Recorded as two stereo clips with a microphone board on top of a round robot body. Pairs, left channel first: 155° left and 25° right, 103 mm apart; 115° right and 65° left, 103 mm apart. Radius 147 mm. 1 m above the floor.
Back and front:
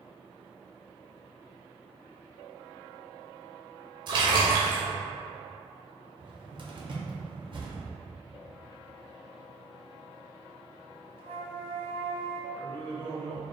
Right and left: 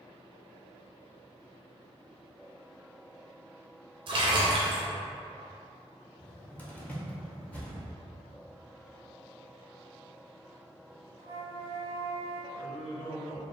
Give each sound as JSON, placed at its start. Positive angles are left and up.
{"t": 4.1, "sound": "a splash", "azimuth_deg": 25, "distance_m": 0.5}
{"t": 6.2, "sound": "a cupboard door", "azimuth_deg": -40, "distance_m": 1.1}
{"t": 11.2, "sound": "a flute", "azimuth_deg": 5, "distance_m": 0.7}
{"t": 12.5, "sound": "a man speaking", "azimuth_deg": -125, "distance_m": 1.1}